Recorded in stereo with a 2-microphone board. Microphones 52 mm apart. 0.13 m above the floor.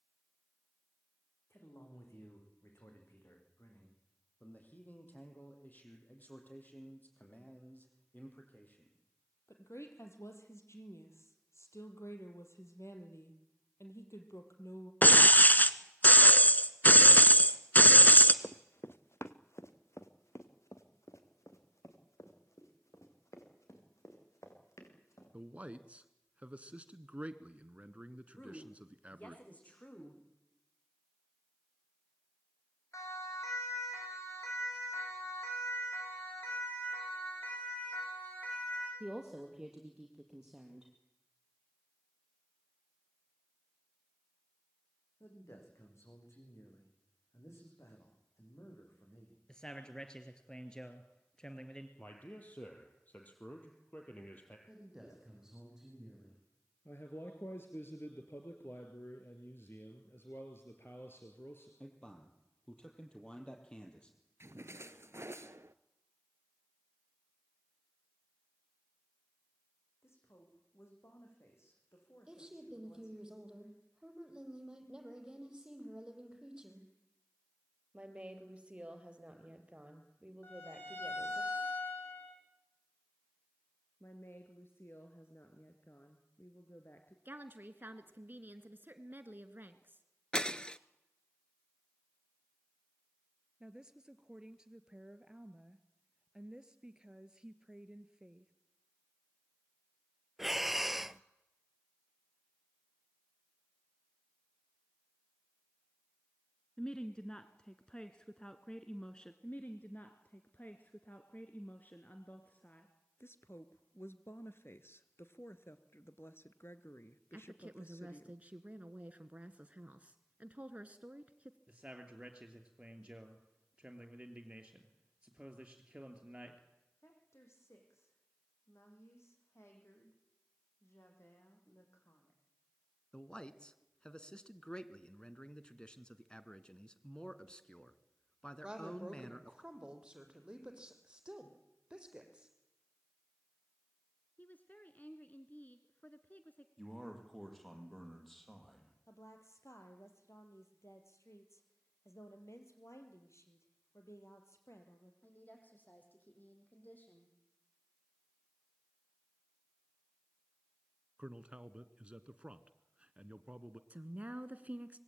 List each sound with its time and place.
1.5 s a man speaking: 55° left (ahead or behind), 9 m
4.4 s a man speaking: 30° left (ahead or behind), 5.5 m
9.5 s a woman speaking: 65° left (ahead or behind), 4 m
15.0 s breaking glass: 35° left (ahead or behind), 1.0 m
18.4 s running footsteps: 40° left (ahead or behind), 0.9 m; by 25.2 s 70° left (ahead or behind), 7.5 m
25.3 s a man speaking: 25° right (ahead or behind), 1.1 m
28.4 s a woman speaking: 30° left (ahead or behind), 7.5 m
32.9 s a siren: 75° left (ahead or behind), 6 m; by 38.9 s 40° left (ahead or behind), 9 m
39.0 s a woman speaking: 10° right (ahead or behind), 3 m
45.2 s a man speaking: 65° left (ahead or behind), 9.5 m
49.5 s a man speaking: 15° left (ahead or behind), 2.5 m
52.0 s a man speaking: 30° left (ahead or behind), 3.5 m
54.7 s a man speaking: 10° right (ahead or behind), 7.5 m
56.9 s a man speaking: 50° left (ahead or behind), 2.5 m
61.8 s a man speaking: 15° left (ahead or behind), 3 m
64.4 s a splash: 60° right (ahead or behind), 0.8 m
70.0 s a woman speaking: 60° left (ahead or behind), 9 m
72.3 s a woman speaking: 15° right (ahead or behind), 5 m
77.9 s a woman speaking: 20° right (ahead or behind), 4 m
80.4 s a violin: 50° left (ahead or behind), 6 m
84.0 s a woman speaking: 50° left (ahead or behind), 2 m
87.2 s a woman speaking: 40° right (ahead or behind), 1.6 m
90.3 s breaking glass: 15° left (ahead or behind), 0.7 m
93.6 s a woman speaking: 15° right (ahead or behind), 1.9 m
100.4 s breathing: 5° right (ahead or behind), 0.6 m
106.8 s a woman speaking: 15° left (ahead or behind), 1.2 m
109.4 s a woman speaking: 35° left (ahead or behind), 1.6 m
113.2 s a woman speaking: 50° left (ahead or behind), 1.6 m
117.3 s a woman speaking: 25° right (ahead or behind), 1.3 m
121.7 s a man speaking: 20° right (ahead or behind), 3 m
127.0 s a woman speaking: 60° left (ahead or behind), 7.5 m
133.1 s a man speaking: 20° left (ahead or behind), 1.4 m
138.6 s a woman speaking: 15° right (ahead or behind), 4.5 m
144.4 s a woman speaking: 35° left (ahead or behind), 1.3 m
146.8 s a man speaking: 5° left (ahead or behind), 5.5 m
149.1 s a woman speaking: 65° left (ahead or behind), 4 m
155.2 s a woman speaking: 35° left (ahead or behind), 6 m
161.2 s a man speaking: 20° right (ahead or behind), 1.1 m
163.9 s a woman speaking: 30° right (ahead or behind), 1.4 m